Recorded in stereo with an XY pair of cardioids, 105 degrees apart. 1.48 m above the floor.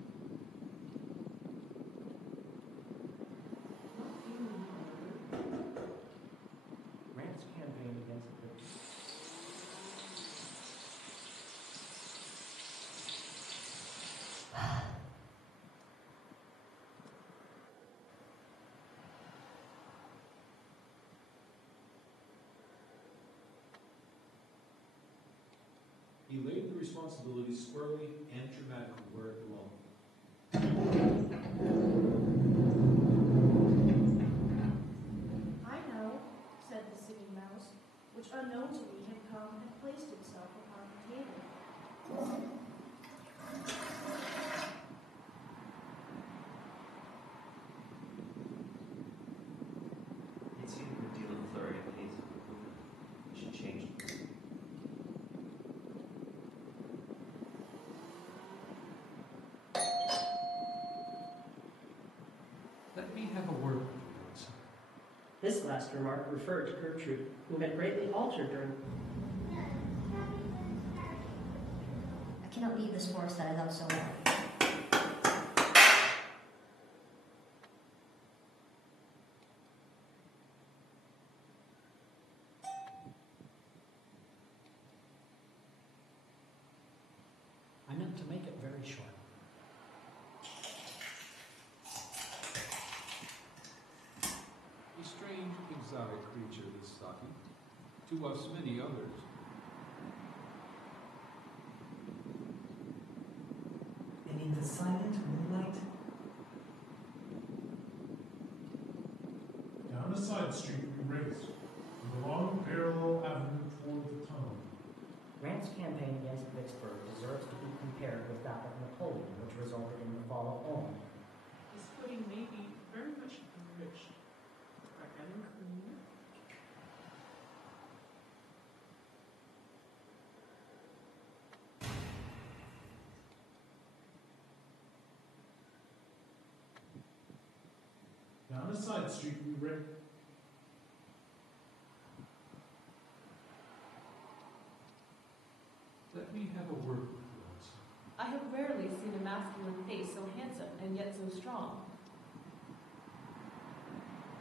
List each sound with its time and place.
3.9 s a woman speaking: 45° right, 1.2 m
5.3 s knocking: 65° right, 1.7 m
7.1 s a man speaking: 65° right, 0.6 m
8.6 s frying: 50° right, 1.0 m
14.5 s breathing: 45° right, 0.5 m
26.3 s a man speaking: 60° right, 1.4 m
30.5 s a sliding door: 30° right, 1.1 m
35.6 s a woman speaking: 40° right, 1.3 m
42.0 s a toilet flushing: 25° right, 0.6 m
43.7 s tearing paper: 35° right, 0.7 m
50.6 s a man speaking: 45° right, 1.2 m
54.0 s a finger snap: 45° right, 0.7 m
59.7 s a doorbell: 15° right, 0.5 m
63.0 s a man speaking: 60° left, 0.5 m
65.4 s a woman speaking: 45° right, 0.8 m
68.8 s a child speaking: 35° right, 1.3 m
72.4 s a woman speaking: 20° right, 0.8 m
73.9 s a clap: 50° right, 0.6 m
75.8 s a clap: 35° right, 0.9 m
82.6 s a bell: 20° right, 0.6 m
87.9 s a man speaking: 30° right, 0.7 m
90.4 s crushing: 70° right, 1.0 m
95.0 s a man speaking: 60° right, 0.5 m
104.3 s a man speaking: 55° right, 1.6 m
109.9 s a man speaking: 30° right, 1.0 m
115.4 s a man speaking: 40° right, 0.9 m
121.7 s a woman speaking: 65° right, 1.1 m
126.5 s a finger snap: 50° right, 1.2 m
131.8 s an explosion: 45° right, 0.9 m
138.5 s a man speaking: 50° right, 0.8 m
146.1 s a man speaking: 60° right, 1.1 m
148.2 s a woman speaking: 20° right, 0.8 m